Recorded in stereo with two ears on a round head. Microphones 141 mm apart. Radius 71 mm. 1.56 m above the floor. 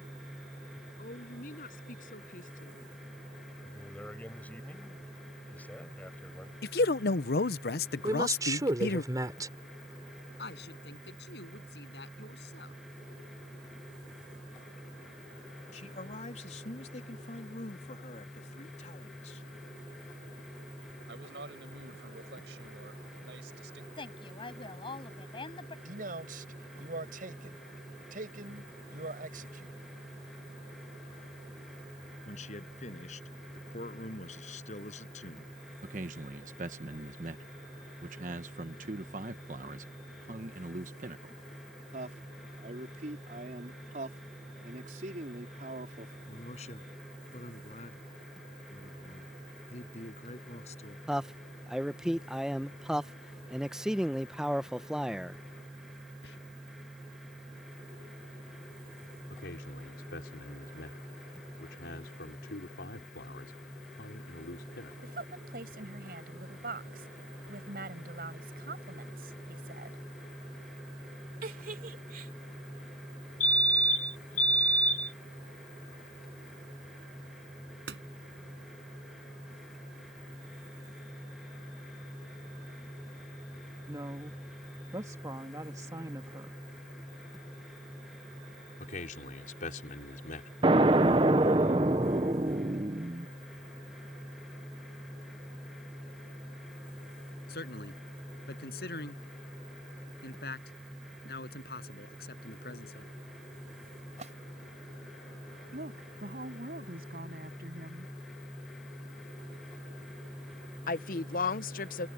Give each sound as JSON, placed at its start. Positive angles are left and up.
{"t": 1.0, "sound": "a woman speaking", "side_deg": 55}
{"t": 3.6, "sound": "a man speaking", "side_deg": 10}
{"t": 6.6, "sound": "a man speaking", "side_deg": 65}
{"t": 8.0, "sound": "a woman speaking", "side_deg": -25}
{"t": 10.4, "sound": "a woman speaking", "side_deg": 80}
{"t": 15.7, "sound": "a man speaking", "side_deg": 45}
{"t": 21.1, "sound": "a man speaking", "side_deg": -80}
{"t": 24.0, "sound": "a woman speaking", "side_deg": 30}
{"t": 25.9, "sound": "a man speaking", "side_deg": -60}
{"t": 32.2, "sound": "a man speaking", "side_deg": 45}
{"t": 35.8, "sound": "a man speaking", "side_deg": -50}
{"t": 41.9, "sound": "a man speaking", "side_deg": -55}
{"t": 46.3, "sound": "a man speaking", "side_deg": 45}
{"t": 51.1, "sound": "a man speaking", "side_deg": -5}
{"t": 56.2, "sound": "whispering", "side_deg": 75}
{"t": 59.3, "sound": "a man speaking", "side_deg": 80}
{"t": 65.0, "sound": "a woman speaking", "side_deg": -60}
{"t": 71.4, "sound": "a giggle", "side_deg": -60}
{"t": 73.4, "sound": "a fire alarm", "side_deg": 50}
{"t": 77.9, "sound": "a door slam", "side_deg": -75}
{"t": 83.9, "sound": "a woman speaking", "side_deg": -25}
{"t": 88.8, "sound": "a man speaking", "side_deg": 55}
{"t": 90.6, "sound": "an explosion", "side_deg": -30}
{"t": 97.5, "sound": "a man speaking", "side_deg": 65}
{"t": 104.2, "sound": "a splash", "side_deg": -45}
{"t": 105.7, "sound": "a woman speaking", "side_deg": -60}
{"t": 110.9, "sound": "a woman speaking", "side_deg": 55}